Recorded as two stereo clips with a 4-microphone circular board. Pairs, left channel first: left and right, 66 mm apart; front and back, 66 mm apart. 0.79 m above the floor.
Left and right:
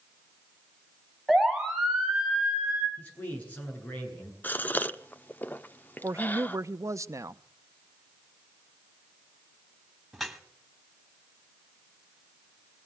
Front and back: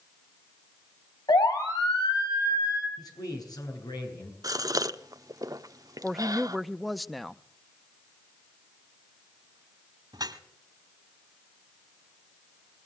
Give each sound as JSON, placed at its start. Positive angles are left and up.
{"t": 1.3, "sound": "a siren", "azimuth_deg": 0, "distance_m": 4.5}
{"t": 3.0, "sound": "a man speaking", "azimuth_deg": 25, "distance_m": 9.0}
{"t": 4.4, "sound": "a gasp", "azimuth_deg": 150, "distance_m": 0.7}
{"t": 6.0, "sound": "a woman speaking", "azimuth_deg": -90, "distance_m": 0.7}
{"t": 10.1, "sound": "dripping", "azimuth_deg": 180, "distance_m": 1.9}